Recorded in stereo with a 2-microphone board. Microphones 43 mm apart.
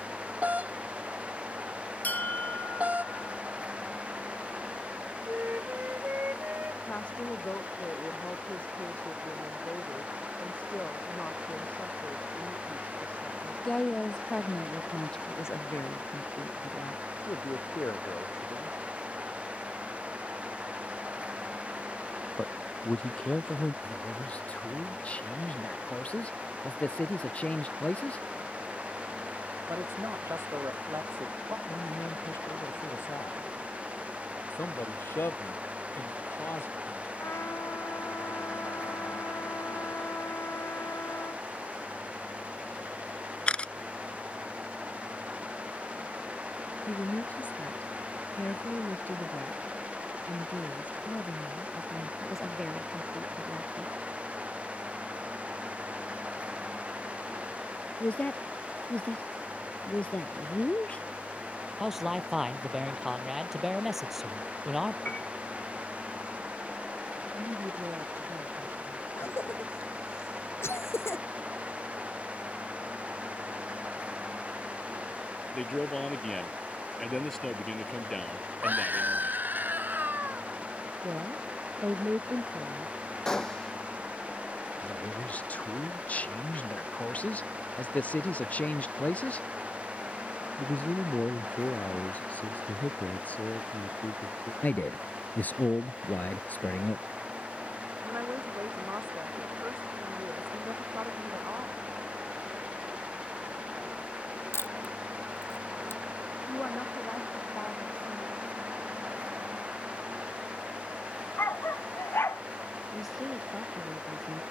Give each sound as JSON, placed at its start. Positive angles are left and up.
{"t": 0.4, "sound": "a doorbell", "side_deg": -35}
{"t": 2.0, "sound": "a bell", "side_deg": 45}
{"t": 5.2, "sound": "a flute", "side_deg": -50}
{"t": 6.9, "sound": "a woman speaking", "side_deg": 30}
{"t": 13.6, "sound": "a woman speaking", "side_deg": 15}
{"t": 15.3, "sound": "a woman speaking", "side_deg": 65}
{"t": 17.2, "sound": "a man speaking", "side_deg": 75}
{"t": 22.4, "sound": "a man speaking", "side_deg": 20}
{"t": 23.8, "sound": "a man speaking", "side_deg": 30}
{"t": 29.7, "sound": "a man speaking", "side_deg": -85}
{"t": 31.7, "sound": "a woman speaking", "side_deg": 80}
{"t": 34.5, "sound": "a man speaking", "side_deg": 60}
{"t": 37.2, "sound": "a trumpet", "side_deg": 75}
{"t": 43.5, "sound": "a camera shutter", "side_deg": 25}
{"t": 46.9, "sound": "a woman speaking", "side_deg": 45}
{"t": 52.2, "sound": "a woman speaking", "side_deg": 0}
{"t": 58.0, "sound": "a woman speaking", "side_deg": 30}
{"t": 61.8, "sound": "a man speaking", "side_deg": -5}
{"t": 65.0, "sound": "a piano", "side_deg": 30}
{"t": 67.4, "sound": "a woman speaking", "side_deg": -60}
{"t": 69.2, "sound": "a cough", "side_deg": 70}
{"t": 75.5, "sound": "a man speaking", "side_deg": 10}
{"t": 78.6, "sound": "a scream", "side_deg": -45}
{"t": 81.0, "sound": "a woman speaking", "side_deg": -50}
{"t": 83.2, "sound": "a gunshot", "side_deg": 15}
{"t": 84.8, "sound": "a man speaking", "side_deg": 35}
{"t": 90.6, "sound": "a man speaking", "side_deg": 35}
{"t": 94.6, "sound": "a man speaking", "side_deg": 40}
{"t": 98.0, "sound": "a woman speaking", "side_deg": -60}
{"t": 104.5, "sound": "a camera shutter", "side_deg": 65}
{"t": 106.5, "sound": "a woman speaking", "side_deg": 30}
{"t": 111.4, "sound": "a dog barking", "side_deg": 60}
{"t": 112.9, "sound": "a woman speaking", "side_deg": -5}